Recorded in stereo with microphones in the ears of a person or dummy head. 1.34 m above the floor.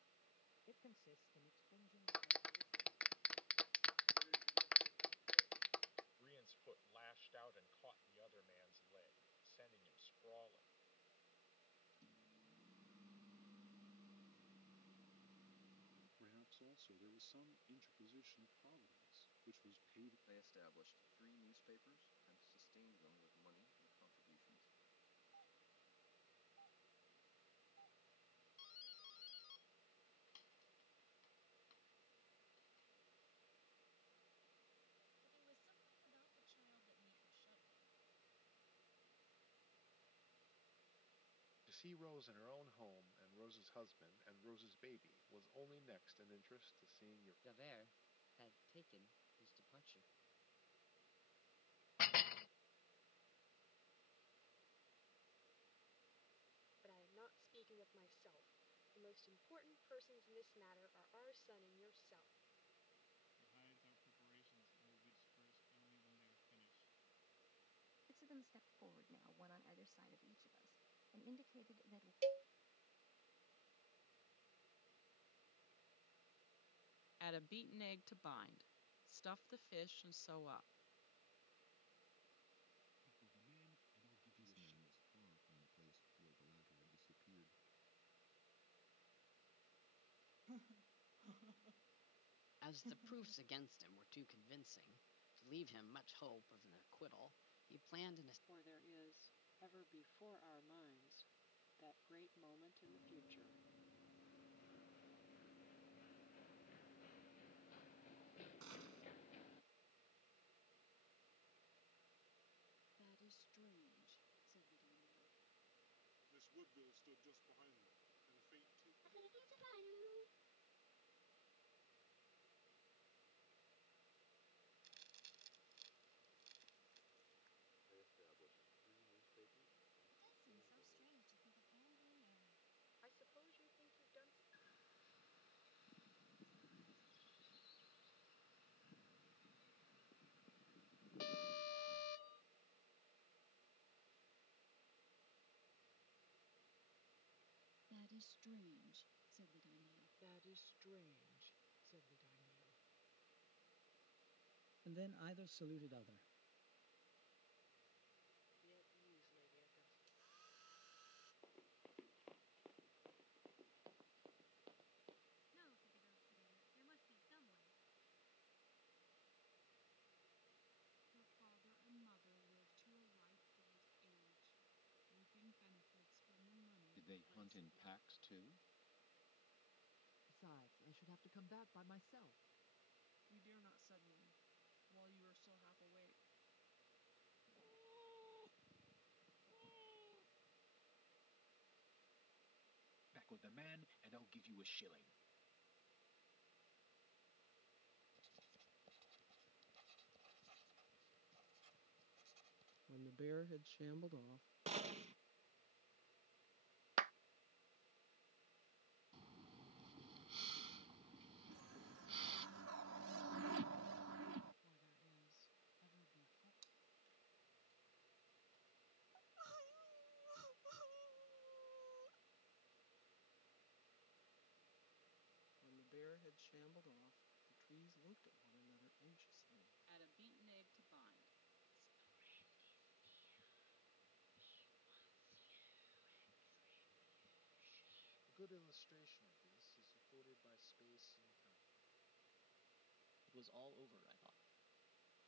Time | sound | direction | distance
0.7 | a man speaking | 45° left (ahead or behind) | ?
2.1 | a clap | 10° left (ahead or behind) | ?
6.2 | a man speaking | 5° left (ahead or behind) | ?
11.9 | a microwave | 20° right (ahead or behind) | ?
16.2 | a man speaking | 70° right (ahead or behind) | ?
20.3 | a man speaking | 85° left | ?
25.3 | a doorbell | 70° right (ahead or behind) | ?
28.6 | a doorbell | 40° left (ahead or behind) | ?
35.2 | a woman speaking | 70° right (ahead or behind) | ?
41.7 | a man speaking | 10° right (ahead or behind) | ?
47.4 | a man speaking | 5° left (ahead or behind) | ?
52.0 | dishes clattering | 45° left (ahead or behind) | ?
56.8 | a woman speaking | centre (ahead or behind) | ?
63.4 | a man speaking | 35° left (ahead or behind) | ?
68.1 | a woman speaking | 15° right (ahead or behind) | ?
72.2 | a cowbell | 40° right (ahead or behind) | ?
77.2 | a woman speaking | 80° left | ?
83.0 | a man speaking | 45° right (ahead or behind) | ?
84.4 | a man speaking | 60° right (ahead or behind) | ?
90.5 | laughter | 35° right (ahead or behind) | ?
92.6 | a man speaking | 70° left (ahead or behind) | ?
98.5 | a woman speaking | 10° left (ahead or behind) | ?
102.8 | running footsteps | 65° left (ahead or behind) | ?
108.6 | a gunshot | 70° right (ahead or behind) | ?
113.0 | a woman speaking | 80° left | ?
116.3 | a man speaking | 65° right (ahead or behind) | ?
119.0 | singing | 75° right (ahead or behind) | ?
124.8 | a crack | 65° right (ahead or behind) | ?
127.9 | a man speaking | 10° left (ahead or behind) | ?
130.1 | a woman speaking | 85° right | ?
133.0 | a woman speaking | 5° left (ahead or behind) | ?
134.5 | a bird | 50° left (ahead or behind) | ?
141.2 | an alarm | 55° left (ahead or behind) | ?
147.9 | a woman speaking | 70° right (ahead or behind) | ?
150.2 | a woman speaking | 20° right (ahead or behind) | ?
154.8 | a man speaking | 55° right (ahead or behind) | ?
158.6 | a woman speaking | 50° left (ahead or behind) | ?
160.1 | a hair dryer | 85° right | ?
161.4 | running footsteps | 10° left (ahead or behind) | ?
165.5 | a woman speaking | 10° left (ahead or behind) | ?
171.1 | a woman speaking | 65° right (ahead or behind) | ?
176.9 | a man speaking | 20° left (ahead or behind) | ?
180.3 | a woman speaking | 60° left (ahead or behind) | ?
183.3 | a woman speaking | 60° right (ahead or behind) | ?
187.4 | a cat meowing | 15° right (ahead or behind) | ?
193.1 | a man speaking | 10° right (ahead or behind) | ?
198.2 | writing | 40° right (ahead or behind) | ?
202.9 | a woman speaking | 70° right (ahead or behind) | ?
204.7 | a gunshot | 30° right (ahead or behind) | ?
207.0 | a clap | 45° right (ahead or behind) | ?
209.1 | breathing | 35° right (ahead or behind) | ?
211.5 | a whoosh | 75° right (ahead or behind) | ?
214.6 | a woman speaking | 65° left (ahead or behind) | ?
216.6 | chewing | 70° right (ahead or behind) | ?
219.2 | crying | 80° right | ?
225.6 | a woman speaking | 75° left (ahead or behind) | ?
229.9 | a woman speaking | 75° right (ahead or behind) | ?
232.0 | whispering | 15° right (ahead or behind) | ?
238.3 | a man speaking | 15° left (ahead or behind) | ?
243.3 | a man speaking | 30° right (ahead or behind) | ?